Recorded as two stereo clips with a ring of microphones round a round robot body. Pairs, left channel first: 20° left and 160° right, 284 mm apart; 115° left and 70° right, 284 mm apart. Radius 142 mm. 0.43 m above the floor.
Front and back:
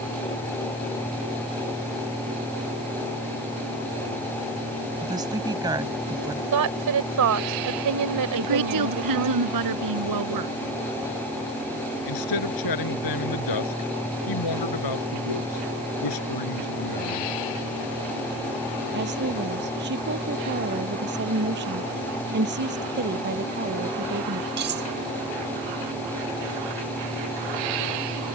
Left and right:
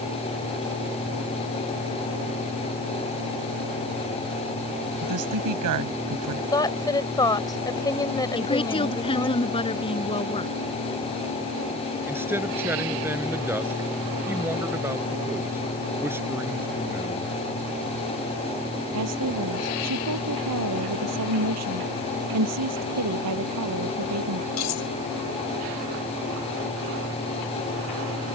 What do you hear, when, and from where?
5.0 s a woman speaking: 80° right
6.5 s a woman speaking: 170° right
8.3 s a woman speaking: 175° right
12.1 s a man speaking: 15° left
18.9 s a woman speaking: 105° right
24.6 s cutlery clinking: 145° left